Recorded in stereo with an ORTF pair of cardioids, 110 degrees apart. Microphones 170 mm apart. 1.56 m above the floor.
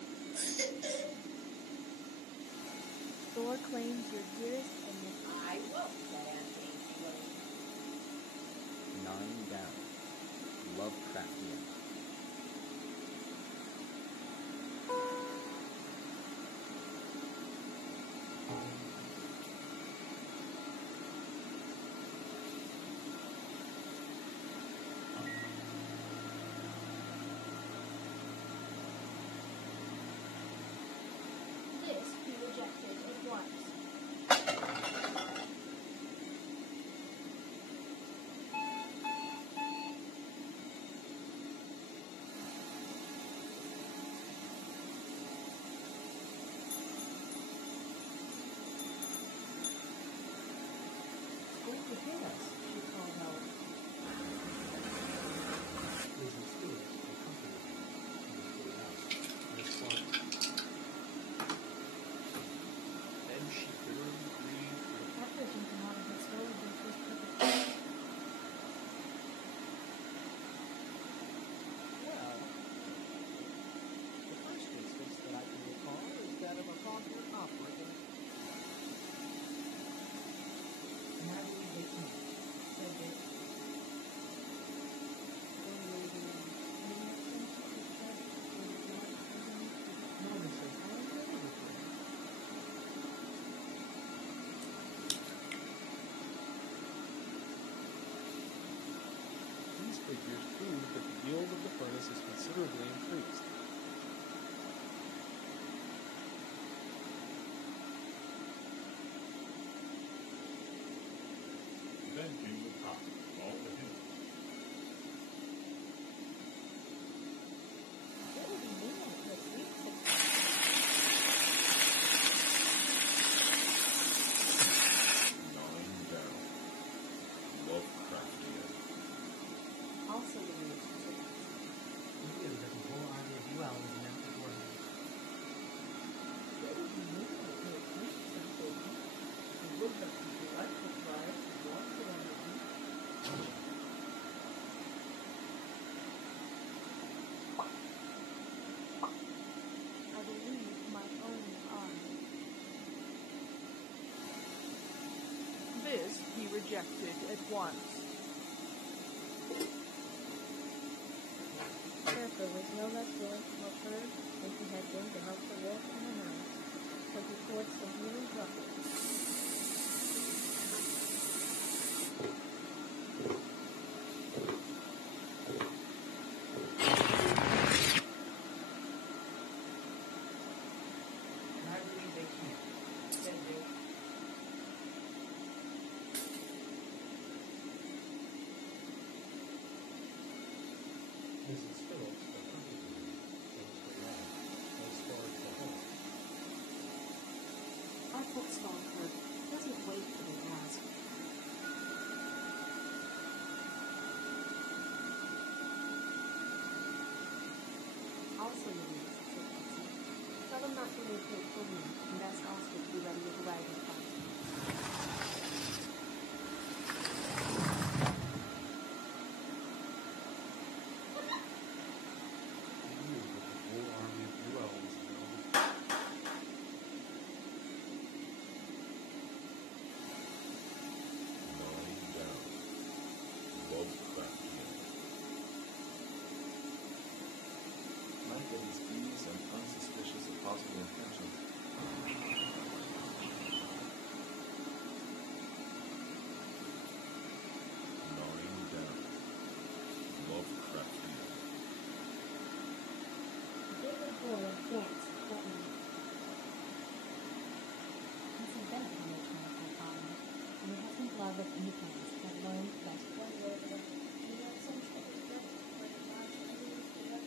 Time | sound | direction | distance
0.3 | a baby crying | 45° right | 5 m
3.4 | a woman speaking | 15° left | 0.6 m
5.2 | a woman speaking | 50° right | 5 m
8.9 | a man speaking | 25° left | 1.3 m
14.9 | a guitar | 15° left | 1.6 m
18.5 | a piano | 55° right | 5.5 m
25.1 | a microwave | straight ahead | 2.5 m
31.7 | a woman speaking | 30° right | 3 m
34.3 | breaking glass | 10° left | 4.5 m
38.5 | an alarm clock | 15° left | 3 m
46.7 | a bell | 50° left | 1.0 m
51.5 | a woman speaking | 40° left | 3.5 m
54.0 | breathing | 15° right | 2.5 m
56.2 | a man speaking | 45° right | 4 m
59.0 | a crack | 60° right | 2.5 m
61.4 | a cupboard door | 25° right | 1.2 m
63.3 | a man speaking | 65° right | 1.6 m
65.2 | a woman speaking | 25° right | 2.5 m
67.4 | a snare drum | 55° right | 0.6 m
72.0 | a man speaking | 40° left | 0.9 m
81.2 | a woman speaking | 55° right | 3 m
85.6 | a woman speaking | 50° left | 1.9 m
90.2 | a woman speaking | 70° right | 1.1 m
94.6 | a crack | 5° left | 1.6 m
99.8 | a man speaking | 45° left | 0.9 m
112.0 | a man speaking | 65° left | 2.5 m
118.3 | a woman speaking | 40° left | 0.6 m
120.0 | frying | 10° left | 1.0 m
125.4 | a man speaking | 55° left | 2 m
130.1 | a woman speaking | 20° right | 3.5 m
132.2 | a man speaking | 5° left | 4.5 m
136.6 | a woman speaking | 45° right | 3 m
143.2 | an explosion | 30° right | 1.5 m
147.6 | a pop | 25° left | 3.5 m
150.1 | a woman speaking | 20° right | 1.2 m
155.7 | a woman speaking | 10° left | 0.7 m
159.5 | dishes clattering | 30° left | 3 m
162.2 | a woman speaking | 10° left | 0.6 m
168.6 | a running tap | 60° right | 4 m
172.2 | tapping | 55° right | 3.5 m
176.8 | a whoosh | 65° left | 0.8 m
181.5 | a woman speaking | 60° right | 5 m
183.1 | scissors | 30° right | 3.5 m
186.1 | breaking glass | 55° right | 5.5 m
191.4 | a man speaking | 60° right | 5 m
198.1 | a woman speaking | 15° left | 4.5 m
201.6 | a flute | 60° right | 5 m
208.4 | a woman speaking | 15° right | 1.8 m
214.2 | a sliding door | 5° right | 0.6 m
221.2 | a giggle | 35° right | 4 m
222.9 | a man speaking | 55° right | 1.6 m
225.5 | a clap | 45° left | 2 m
231.4 | a man speaking | 50° right | 4.5 m
238.2 | a man speaking | 40° right | 2.5 m
241.8 | a bird | 35° right | 0.5 m
248.0 | a man speaking | 55° right | 0.8 m
253.7 | a woman speaking | 25° left | 2 m
258.4 | a woman speaking | 30° right | 2 m
263.2 | a woman speaking | 60° right | 5 m